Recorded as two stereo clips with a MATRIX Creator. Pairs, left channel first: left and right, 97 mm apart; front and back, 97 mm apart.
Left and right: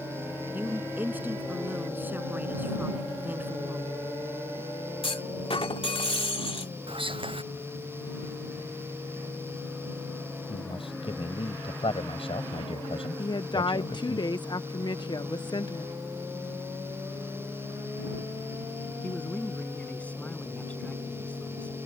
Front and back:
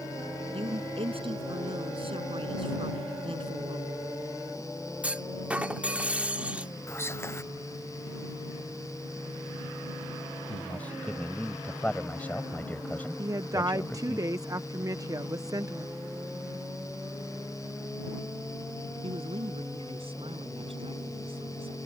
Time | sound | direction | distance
0.5 | a woman speaking | 160° right | ?
5.0 | a clunk | 105° left | ?
6.9 | whispering | 60° right | ?
10.5 | a man speaking | 75° left | ?
13.2 | a woman speaking | 125° left | ?
19.0 | a man speaking | 165° left | ?